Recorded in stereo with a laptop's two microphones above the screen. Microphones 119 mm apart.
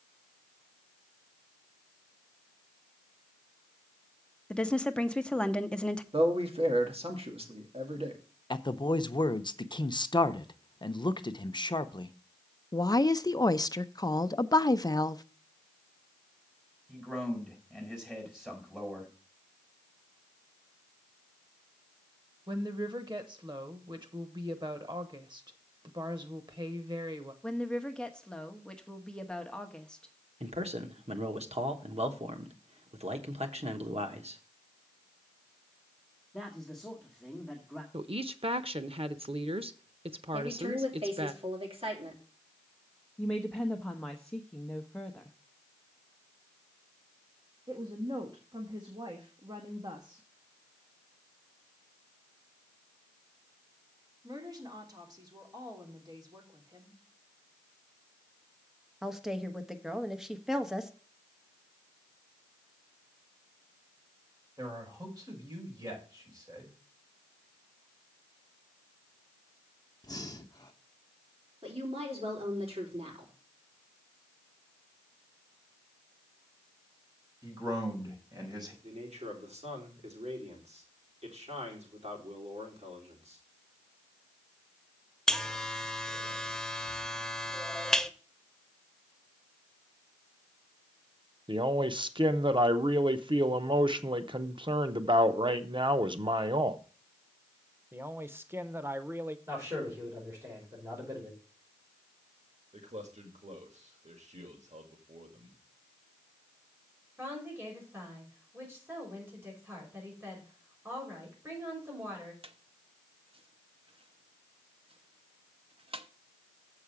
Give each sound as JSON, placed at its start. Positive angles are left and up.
{"t": 4.5, "sound": "a woman speaking", "side_deg": 10, "distance_m": 0.7}
{"t": 6.1, "sound": "a man speaking", "side_deg": -55, "distance_m": 1.9}
{"t": 8.5, "sound": "a man speaking", "side_deg": 40, "distance_m": 0.5}
{"t": 12.7, "sound": "a woman speaking", "side_deg": 35, "distance_m": 0.6}
{"t": 16.9, "sound": "a man speaking", "side_deg": -5, "distance_m": 4.5}
{"t": 22.5, "sound": "a woman speaking", "side_deg": -40, "distance_m": 1.0}
{"t": 27.4, "sound": "a woman speaking", "side_deg": 5, "distance_m": 1.2}
{"t": 30.4, "sound": "a man speaking", "side_deg": -65, "distance_m": 1.2}
{"t": 36.3, "sound": "a man speaking", "side_deg": 0, "distance_m": 1.6}
{"t": 37.9, "sound": "a woman speaking", "side_deg": -55, "distance_m": 0.5}
{"t": 40.3, "sound": "a woman speaking", "side_deg": -50, "distance_m": 2.5}
{"t": 43.2, "sound": "a woman speaking", "side_deg": 10, "distance_m": 0.9}
{"t": 47.7, "sound": "a woman speaking", "side_deg": -40, "distance_m": 1.4}
{"t": 54.2, "sound": "a woman speaking", "side_deg": -30, "distance_m": 3.0}
{"t": 59.0, "sound": "a woman speaking", "side_deg": -5, "distance_m": 1.2}
{"t": 64.6, "sound": "a man speaking", "side_deg": -30, "distance_m": 5.0}
{"t": 70.0, "sound": "breathing", "side_deg": 30, "distance_m": 0.9}
{"t": 71.6, "sound": "a woman speaking", "side_deg": -60, "distance_m": 4.0}
{"t": 77.4, "sound": "a man speaking", "side_deg": -35, "distance_m": 4.5}
{"t": 78.8, "sound": "a man speaking", "side_deg": -65, "distance_m": 3.5}
{"t": 85.3, "sound": "a buzzer", "side_deg": 5, "distance_m": 0.5}
{"t": 91.5, "sound": "a man speaking", "side_deg": -45, "distance_m": 0.6}
{"t": 97.9, "sound": "a man speaking", "side_deg": -20, "distance_m": 0.6}
{"t": 99.5, "sound": "a man speaking", "side_deg": -20, "distance_m": 5.5}
{"t": 102.7, "sound": "a man speaking", "side_deg": -75, "distance_m": 1.9}
{"t": 107.2, "sound": "a woman speaking", "side_deg": -20, "distance_m": 5.0}
{"t": 112.4, "sound": "a squeak", "side_deg": -50, "distance_m": 0.6}